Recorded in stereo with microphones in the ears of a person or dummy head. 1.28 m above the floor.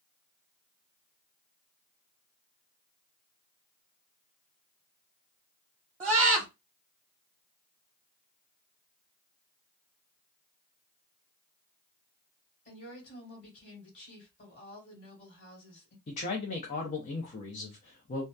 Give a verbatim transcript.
And Yoritomo became the chief of all the noble houses in He tried to make audible inquiries of what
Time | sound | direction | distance
6.0 | a scream | 10° right (ahead or behind) | 1.0 m
12.7 | a woman speaking | 45° left (ahead or behind) | 1.7 m
16.1 | a man speaking | 40° left (ahead or behind) | 0.6 m